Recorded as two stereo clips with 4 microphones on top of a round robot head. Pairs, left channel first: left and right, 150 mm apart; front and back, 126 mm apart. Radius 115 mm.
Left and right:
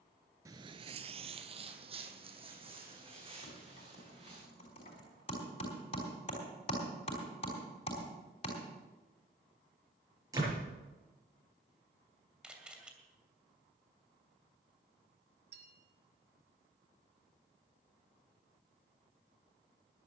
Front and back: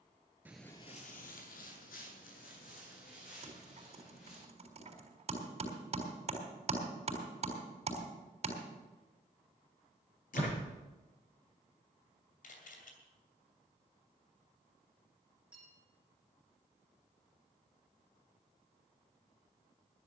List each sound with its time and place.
0.5 s footsteps: 125° right, 0.5 m; by 4.4 s 35° right, 4.5 m
3.4 s typing on a keyboard: 150° left, 3.5 m
10.3 s a door slam: 25° right, 8 m
12.4 s a camera shutter: 5° right, 2.5 m
15.5 s a bell: 95° right, 3 m